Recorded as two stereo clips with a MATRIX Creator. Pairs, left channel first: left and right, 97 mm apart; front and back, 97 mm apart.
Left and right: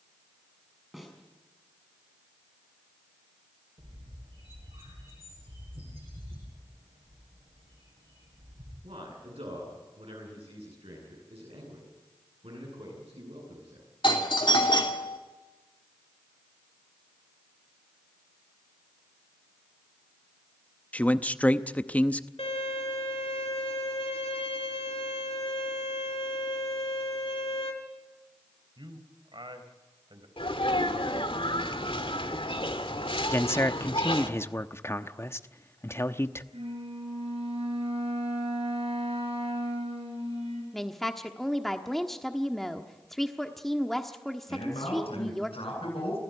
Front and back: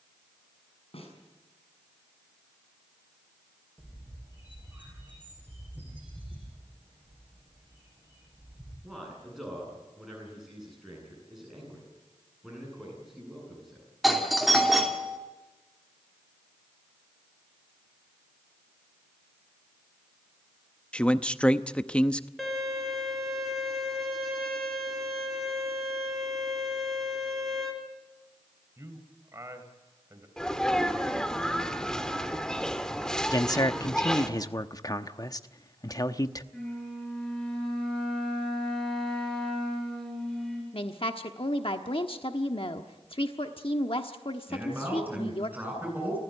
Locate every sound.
0.9 s a snare drum: straight ahead, 5.5 m
3.8 s a bird: 105° right, 9.5 m
8.8 s a man speaking: 90° right, 9 m
14.0 s a doorbell: 90° left, 2.5 m
20.9 s a man speaking: 55° left, 0.7 m
22.4 s a violin: 90° left, 5 m
28.8 s a man speaking: 120° right, 3 m
30.4 s a sneeze: 85° left, 2 m
33.3 s a man speaking: 35° left, 0.9 m
36.5 s a flute: 80° right, 6 m
40.7 s a woman speaking: 5° left, 1.2 m
44.5 s a man speaking: 110° left, 8.5 m